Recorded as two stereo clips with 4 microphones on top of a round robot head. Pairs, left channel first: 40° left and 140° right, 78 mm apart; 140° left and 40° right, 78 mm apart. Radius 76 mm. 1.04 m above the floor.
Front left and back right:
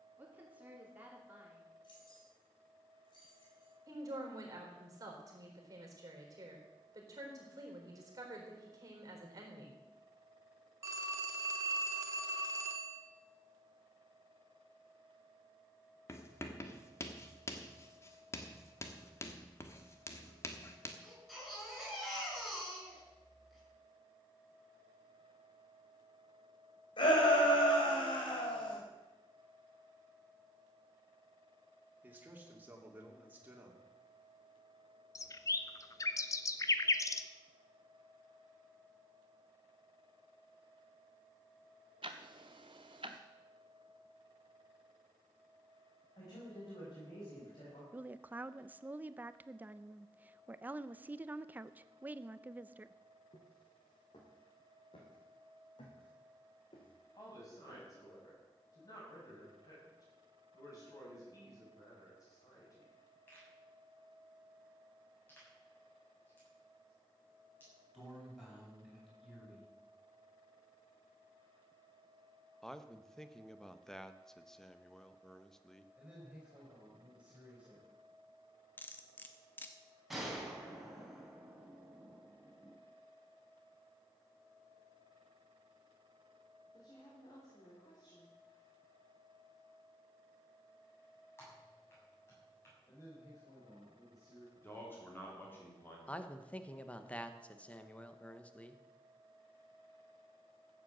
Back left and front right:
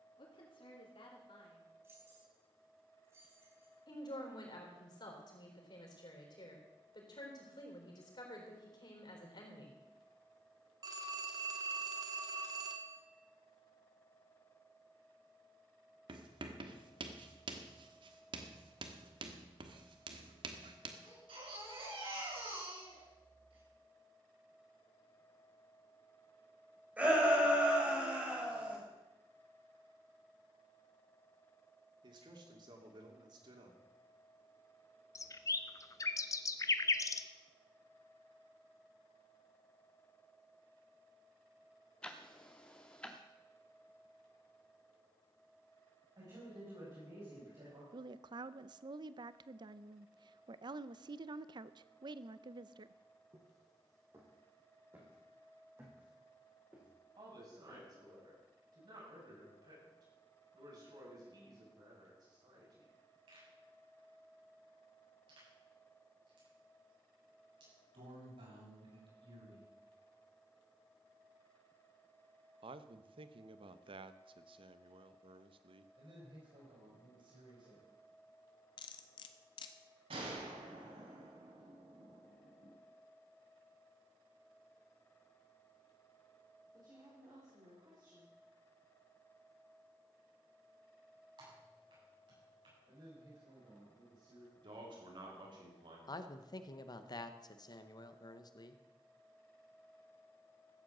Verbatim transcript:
What concern is that of mine? King Joram went out himself to meet the famous charioteer, but turned to flee when he discovered that he came as an enemy. He stretched himself a little and stood up. I turned into a gymnasium for ten bucks. Julia Cloud went slowly back to the dining room, where Ellen was seated on the couch, waiting like a visitor. All his science, however, did not render him pedant, nor destroy his ease of manner in society. Stormbound and eerie. I've been thinking about that, said Samuel earnestly. And then Hinks went on with a serious air. But you haven't answered my question. And then Hinks went on with a serious air. Dogs were not what you'd find. I've been thinking about that, said Samuel earnestly.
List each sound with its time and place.
0.2 s a woman speaking: 150° left, 3.5 m
1.8 s keys jangling: 15° left, 6 m
3.9 s a woman speaking: 175° left, 4 m
10.8 s a phone ringing: 85° right, 1.5 m
16.1 s writing: 15° right, 1.3 m
21.0 s a baby crying: 45° right, 9.5 m
27.0 s a shout: 30° left, 5 m
32.0 s a man speaking: 70° right, 2.5 m
35.1 s a bird: 90° left, 0.8 m
42.0 s ticking: 145° right, 0.6 m
46.2 s a man speaking: 5° right, 5 m
47.9 s a woman speaking: 70° right, 0.6 m
53.3 s footsteps: 10° left, 3 m; by 57.9 s 30° left, 5.5 m
57.2 s a woman speaking: 5° right, 7.5 m
63.3 s a pop: 25° right, 7.5 m
67.9 s a man speaking: 45° right, 8.5 m
72.6 s a man speaking: 45° right, 0.8 m
76.0 s a man speaking: 65° right, 5 m
78.8 s cutlery clinking: 110° left, 0.8 m
80.1 s a gunshot: 50° right, 3 m
86.7 s a woman speaking: 5° left, 4 m
91.4 s typing on a keyboard: 20° right, 7.5 m
92.9 s a man speaking: 5° right, 5 m
94.5 s a man speaking: 25° right, 3.5 m
96.1 s a man speaking: 110° left, 1.2 m